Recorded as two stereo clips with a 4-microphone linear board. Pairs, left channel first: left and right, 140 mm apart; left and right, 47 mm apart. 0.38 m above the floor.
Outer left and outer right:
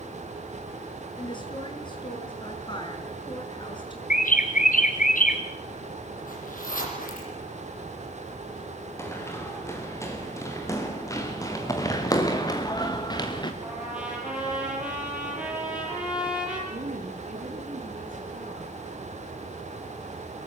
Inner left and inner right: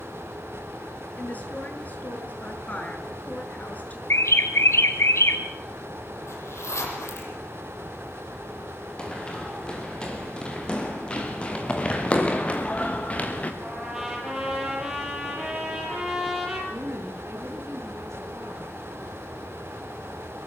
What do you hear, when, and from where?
1.2 s a woman speaking: 35° left (ahead or behind), 6.5 m
4.1 s a bird: 70° left (ahead or behind), 2.5 m
6.3 s a zipper: 75° left (ahead or behind), 8 m
9.0 s running footsteps: 20° left (ahead or behind), 7 m; by 13.5 s 30° left (ahead or behind), 4 m
13.6 s a trumpet: 10° right (ahead or behind), 9.5 m
16.7 s a woman speaking: 70° right (ahead or behind), 9.5 m